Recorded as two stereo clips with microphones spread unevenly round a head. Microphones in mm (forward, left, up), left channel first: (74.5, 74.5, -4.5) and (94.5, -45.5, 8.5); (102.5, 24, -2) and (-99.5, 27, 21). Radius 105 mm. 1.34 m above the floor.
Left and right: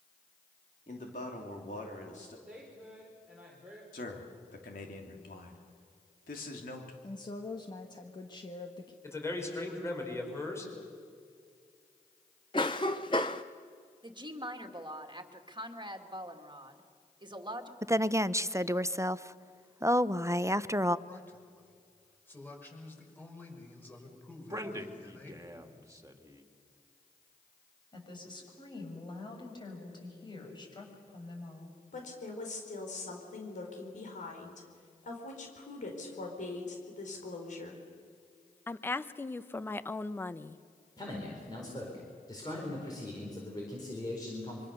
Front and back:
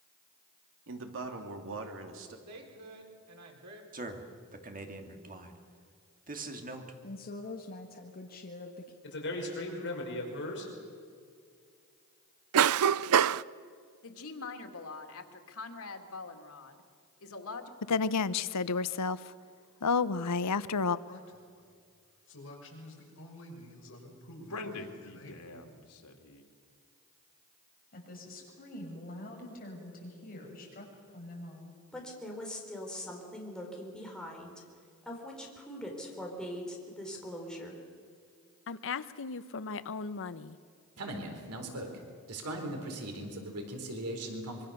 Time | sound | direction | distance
0.9 | a man speaking | 155° left | 3 m
2.5 | a woman speaking | 165° right | 4 m
3.9 | a man speaking | 130° left | 2.5 m
7.0 | a woman speaking | 45° left | 1.6 m
9.0 | a man speaking | 30° left | 5.5 m
12.5 | a cough | 170° left | 0.6 m
14.0 | a woman speaking | 30° right | 2 m
17.8 | a woman speaking | 10° right | 0.8 m
21.1 | a man speaking | 25° left | 6 m
24.5 | a man speaking | 15° right | 2.5 m
27.9 | a woman speaking | 45° left | 6.5 m
31.9 | a woman speaking | 85° left | 4.5 m
38.7 | a woman speaking | 25° left | 1.0 m
41.0 | a man speaking | 175° left | 4 m